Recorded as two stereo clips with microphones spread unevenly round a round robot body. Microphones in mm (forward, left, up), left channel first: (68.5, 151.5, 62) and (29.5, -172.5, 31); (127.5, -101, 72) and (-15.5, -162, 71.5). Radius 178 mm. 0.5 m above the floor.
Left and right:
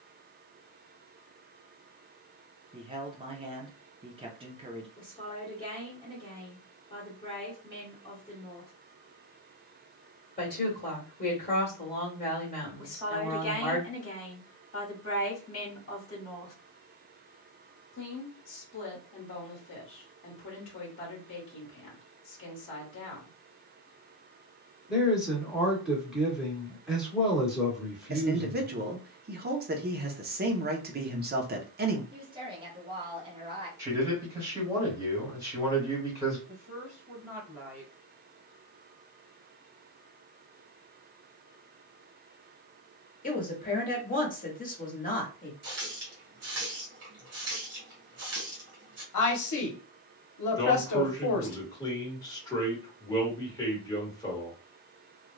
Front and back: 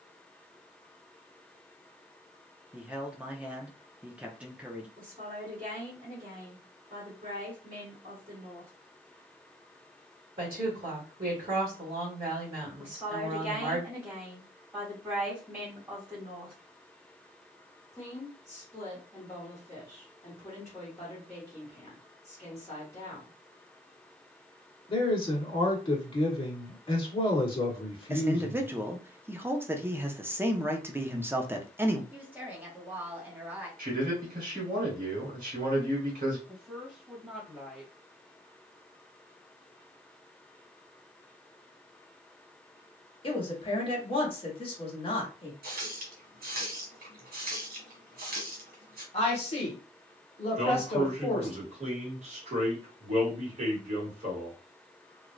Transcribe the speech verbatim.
He held my hand, he kept encouraging. Was followed again and again by the brave men of the North. By two o'clock we had crossed the Long Valley Mountains. Was followed and again mar- and again by the brave men of the North. Clean, split, and bone the fish, and put into a buttered baking pan, skin side down. There is an art of giving as well as of refusing. As an individual, he holds that he has the same right to be himself that anyone. He was staring at the wall in her eye. She did it because she wanted you, and she wanted you because the first would not lie. It was apparent at once that this was not a... I see. La Don Presto Pershing forced. was a clean, straight, well-behaved young fellow.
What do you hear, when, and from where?
2.7 s a man speaking: 85° right, 0.7 m
5.0 s a woman speaking: 160° left, 1.7 m
10.4 s a woman speaking: 145° left, 1.5 m
12.8 s a woman speaking: 125° left, 1.9 m
17.9 s a woman speaking: 80° left, 1.2 m
24.9 s a man speaking: 15° right, 1.7 m
28.1 s a man speaking: 90° right, 0.8 m
32.1 s a woman speaking: 100° right, 1.1 m
33.8 s a man speaking: 175° right, 1.9 m
36.5 s a woman speaking: 120° left, 2 m
43.2 s a woman speaking: 30° left, 1.3 m
45.6 s a running tap: 150° right, 1.4 m
49.1 s a woman speaking: 65° left, 1.0 m
50.6 s a man speaking: 165° left, 1.5 m